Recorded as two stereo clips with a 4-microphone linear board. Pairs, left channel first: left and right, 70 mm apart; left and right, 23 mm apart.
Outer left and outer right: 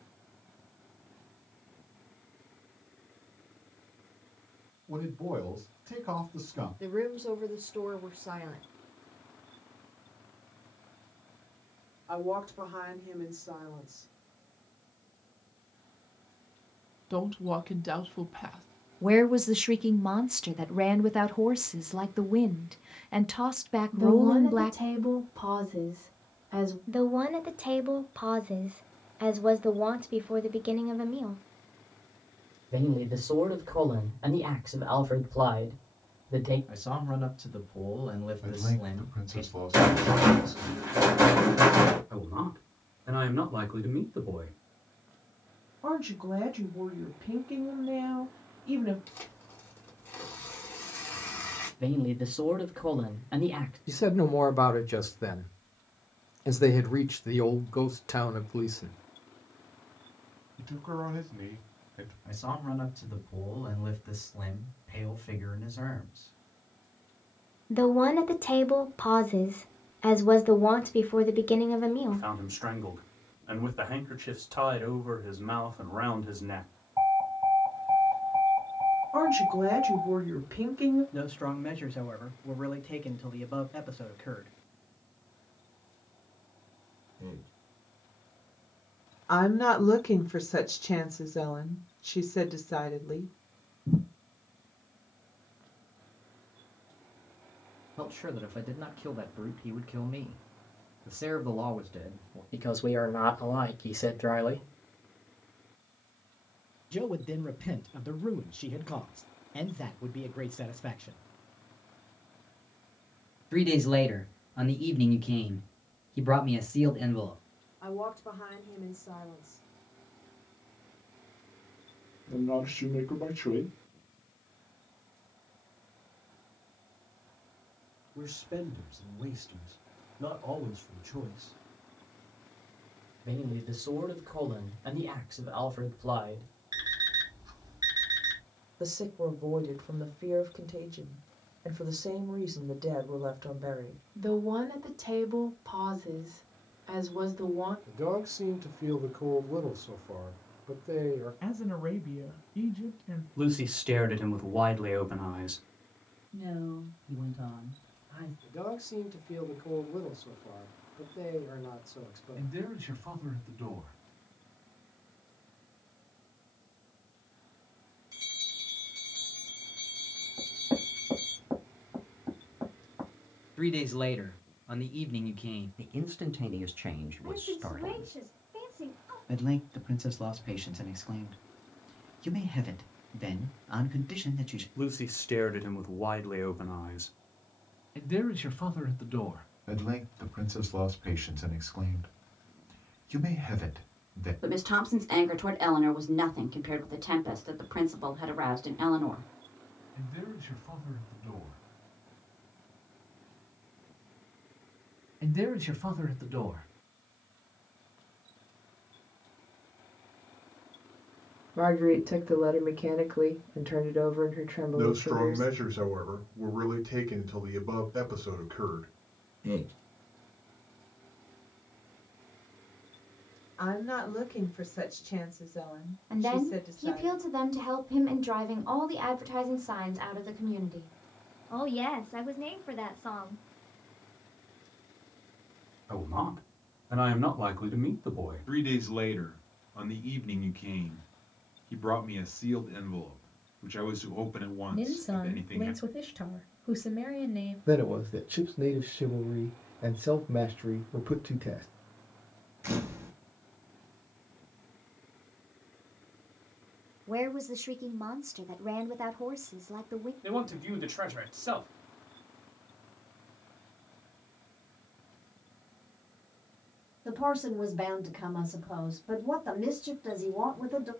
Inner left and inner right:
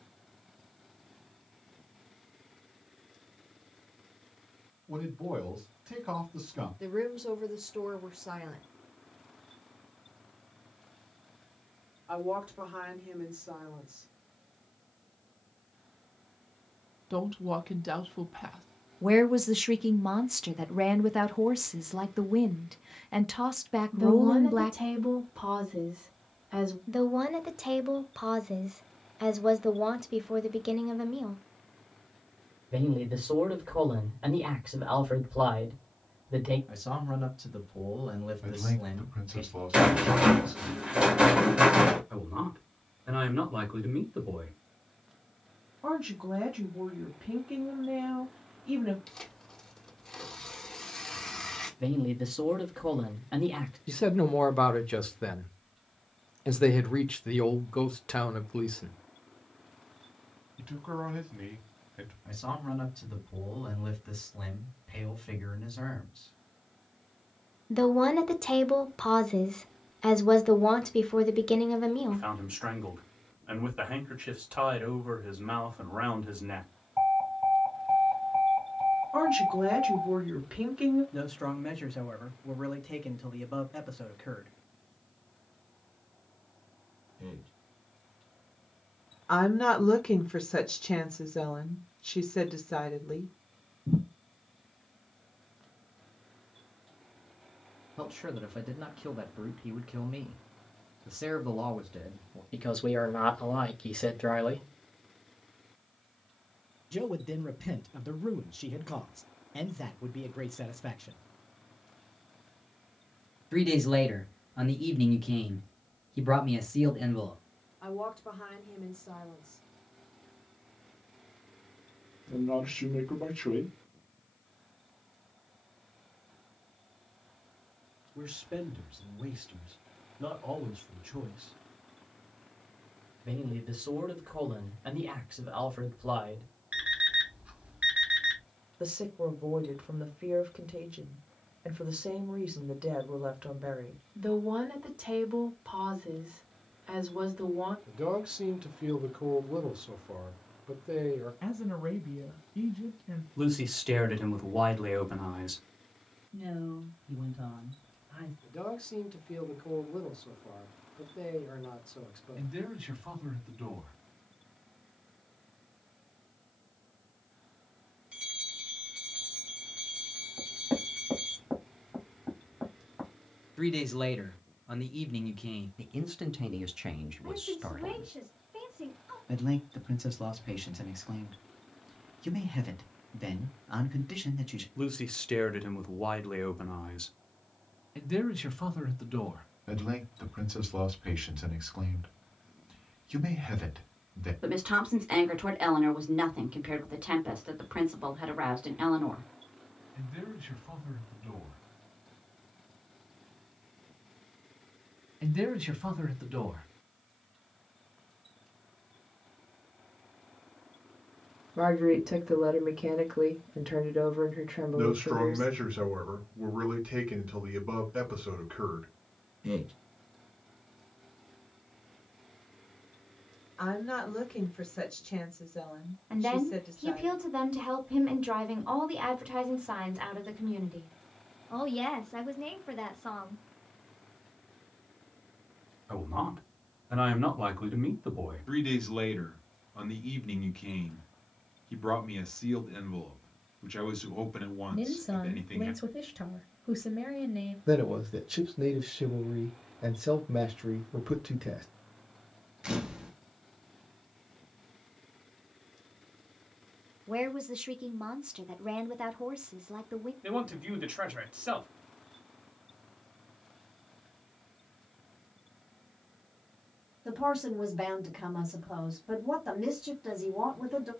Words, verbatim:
When it boils, take off the scum. The rooms over the store were silent. I walked behind him in silence. Don't walk in doubtful paths. Where was the shrieking monster that ran without horses like the wind and tossed back the rolling black... The one at the table pauses, as... The one at the table pauses, as was the wont before the beginning of a meal. Vainly the sword of Cullen and the axe of Alfred plied. The day I saw him run up to the pole and lift the sling. The princess lost. I will not, and I am not likely to meet the boy. Aren't you glad you wore your pink gingham now? Even if... Vainly the sword of Cullen and the axe... He said no more about it just then, as they had reached the old ghost town of Gleason. He took her on his knee. I saw him run up to the pole and lift the slim, pale figure in his arms. The one at the table pauses, as was the wont before the beginning of a meal. Found him strangled, and with the handkerchiefs tied over his mouth and round his neck. Aren't you glad you wore your pink gingham? No strong measures, however, were really taken till the above episode occurred. Eight. I'm not looking for such chances, Ellen, she said decidedly. Felt sure that if I did not kill that brute, he would kill me. The Sire of the Law was dead. Because we are not alike, he said dryly. Jo would then repent of the ruin she had caused, and that would be a great satisfaction. Three days later, on the evening you came, he brought me a sealed envelope. I walked behind him in silence. I'm not a shoemaker by trade. We're spenders and wasters, not always from choice. Vainly the sword of Cullen and the axe of Alfred plied. The sick were avoided from the fear of contagion, and for the same reason the dead were left unburied. The one at the table pauses, as was the wont. The dogs seem to feel the cold little so far, but they are... As in Arabia, Egypt, and... Lucy stared at him with widely open eyes. No, he went on. I... The dogs seem to feel the cold little so far, but they are not so exposed. And there is your father at the door. Three days later, on the evening you came, the instantaneous change was startling. Fancy. Oh. At length, the princess lost patience and exclaimed, "You may have it, then, on condition that you..." Lucy stared at him with widely open eyes. And there is your father at the door. At length, the princess lost patience and exclaimed, "You may have it, then..." But Miss Thompson's anger toward Eleanor was nothing compared with the tempest that the principal had aroused in Eleanor. And there is your father at the door. And there is your father at the door. Marguerite took the letter mechanically and turned it over in her trembling fingers. No strong measures, however, were really taken until the above episode occurred. Eight. I'm not looking for such chances, Ellen. And then said he appealed to them to help him in driving all the advertising signs out of the community. Oh yes, I was named for that song. I will not, and I am not likely to meet the boy. Three days later, on the evening you came, he brought me a sealed envelope, which I was to open at once. Ninsun links with Ishtar, whose Sumerian name... Then it was that Chip's native chivalry and self-mastery were put to test. Where was the shrieking monster that ran without horses like the wind? They want to view the treasure itself. The parson was bound to come, I suppose, but what the mischief does he want with a...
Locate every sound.
4.9 s a man speaking: 35° right (ahead or behind), 1.8 m
6.8 s a woman speaking: 25° right (ahead or behind), 0.7 m
12.1 s a woman speaking: 60° right (ahead or behind), 1.6 m
17.1 s a woman speaking: 5° left (ahead or behind), 0.6 m
19.0 s a woman speaking: 10° right (ahead or behind), 0.6 m
23.9 s a woman speaking: 65° right (ahead or behind), 1.9 m
26.9 s a woman speaking: 20° right (ahead or behind), 0.5 m
32.7 s a man speaking: 65° right (ahead or behind), 2.5 m
36.7 s a man speaking: 10° right (ahead or behind), 1.4 m
38.4 s a man speaking: 75° right (ahead or behind), 2.5 m
39.7 s a rattle: 60° right (ahead or behind), 1.7 m
42.1 s a man speaking: 55° right (ahead or behind), 1.6 m
45.8 s a woman speaking: 50° right (ahead or behind), 1.1 m
49.1 s tearing paper: 30° left (ahead or behind), 1.0 m
51.8 s a man speaking: 15° right (ahead or behind), 0.9 m
53.9 s a man speaking: 45° left (ahead or behind), 0.6 m
60.6 s a man speaking: 65° right (ahead or behind), 1.2 m
62.2 s a man speaking: 45° left (ahead or behind), 1.5 m
67.7 s a woman speaking: 25° left (ahead or behind), 0.5 m
72.1 s a man speaking: 70° right (ahead or behind), 2 m
77.0 s an alarm: 55° right (ahead or behind), 3 m
79.1 s a woman speaking: 45° right (ahead or behind), 1.7 m
81.1 s a man speaking: 15° left (ahead or behind), 0.8 m
87.2 s a man speaking: 55° right (ahead or behind), 2.5 m
89.3 s a woman speaking: 50° left (ahead or behind), 0.6 m
93.9 s a thud: 70° right (ahead or behind), 1.7 m
98.0 s a man speaking: 35° right (ahead or behind), 0.7 m
102.5 s a man speaking: 45° left (ahead or behind), 0.7 m
106.9 s a man speaking: 15° left (ahead or behind), 0.6 m
113.5 s a man speaking: 10° left (ahead or behind), 1.5 m
117.8 s a woman speaking: 40° left (ahead or behind), 1.1 m
122.3 s a man speaking: 45° left (ahead or behind), 1.1 m
128.2 s a man speaking: 55° right (ahead or behind), 1.6 m
133.2 s a man speaking: 65° right (ahead or behind), 1.3 m
136.7 s an alarm clock: 75° right (ahead or behind), 0.9 m
138.8 s a woman speaking: 65° right (ahead or behind), 0.9 m
144.2 s a woman speaking: 65° right (ahead or behind), 1.5 m
147.9 s a man speaking: 45° right (ahead or behind), 0.8 m
151.4 s a woman speaking: 5° left (ahead or behind), 1.0 m
153.4 s a man speaking: 15° right (ahead or behind), 1.0 m
156.3 s a man speaking: 55° right (ahead or behind), 3 m
158.4 s a man speaking: 50° left (ahead or behind), 0.9 m
162.4 s a man speaking: 40° right (ahead or behind), 1.9 m
168.1 s a bell: 70° right (ahead or behind), 1.6 m
170.4 s knocking: 85° right, 1.6 m
173.6 s a man speaking: 20° left (ahead or behind), 0.7 m
175.8 s a man speaking: 30° right (ahead or behind), 0.6 m
177.2 s a woman speaking: 40° right (ahead or behind), 1.6 m
179.3 s a man speaking: 10° right (ahead or behind), 0.9 m
184.8 s a man speaking: 35° left (ahead or behind), 0.5 m
187.9 s a man speaking: 20° left (ahead or behind), 0.7 m
189.7 s a man speaking: 40° right (ahead or behind), 1.3 m
194.4 s a woman speaking: 70° right (ahead or behind), 1.4 m
199.9 s a man speaking: 55° right (ahead or behind), 3 m
205.2 s a man speaking: 45° right (ahead or behind), 1.1 m
211.6 s a woman speaking: 25° right (ahead or behind), 0.9 m
214.8 s a man speaking: 75° right (ahead or behind), 2 m
219.4 s a man speaking: 35° right (ahead or behind), 0.9 m
223.6 s a woman speaking: 45° left (ahead or behind), 1.3 m
226.1 s a woman speaking: 65° right (ahead or behind), 1.8 m
231.5 s a woman speaking: 20° left (ahead or behind), 0.8 m
235.9 s a man speaking: 65° right (ahead or behind), 1.6 m
238.5 s a man speaking: 35° left (ahead or behind), 1.0 m
244.7 s a woman speaking: centre (ahead or behind), 0.8 m
247.7 s a man speaking: 25° right (ahead or behind), 0.9 m
252.6 s a camera shutter: 35° right (ahead or behind), 0.7 m
257.1 s a woman speaking: 45° right (ahead or behind), 0.6 m
260.2 s a man speaking: 75° right (ahead or behind), 1.4 m
267.1 s a woman speaking: 25° right (ahead or behind), 1.5 m